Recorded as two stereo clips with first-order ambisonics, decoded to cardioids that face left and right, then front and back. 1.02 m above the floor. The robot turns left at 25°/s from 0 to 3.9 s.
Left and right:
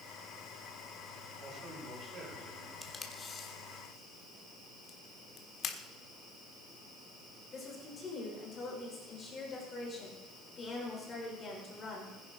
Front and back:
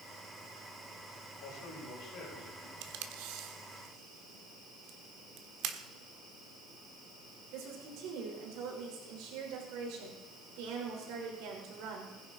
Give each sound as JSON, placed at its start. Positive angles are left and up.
{"t": 1.4, "sound": "a man speaking", "azimuth_deg": -20, "distance_m": 5.0}
{"t": 2.8, "sound": "tape being pulled", "azimuth_deg": 175, "distance_m": 1.3}
{"t": 7.5, "sound": "a woman speaking", "azimuth_deg": 160, "distance_m": 3.5}